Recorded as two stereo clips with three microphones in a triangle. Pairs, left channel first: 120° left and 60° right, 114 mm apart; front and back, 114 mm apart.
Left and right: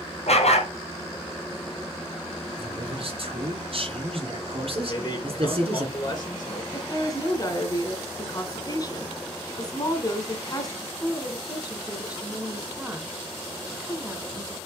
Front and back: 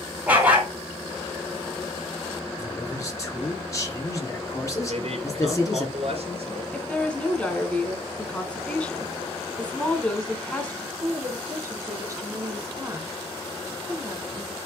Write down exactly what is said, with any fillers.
Those two changed their courses as the cities of... If there is no diarrhea, the constipation. A small dose of past food medication for which no one is harmed. What happens?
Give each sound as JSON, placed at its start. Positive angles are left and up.
{"t": 0.3, "sound": "a dog barking", "azimuth_deg": 105, "distance_m": 2.0}
{"t": 2.6, "sound": "a man speaking", "azimuth_deg": -55, "distance_m": 2.5}
{"t": 4.9, "sound": "a man speaking", "azimuth_deg": 170, "distance_m": 3.0}
{"t": 6.7, "sound": "a woman speaking", "azimuth_deg": 75, "distance_m": 1.7}
{"t": 10.8, "sound": "a woman speaking", "azimuth_deg": -135, "distance_m": 1.7}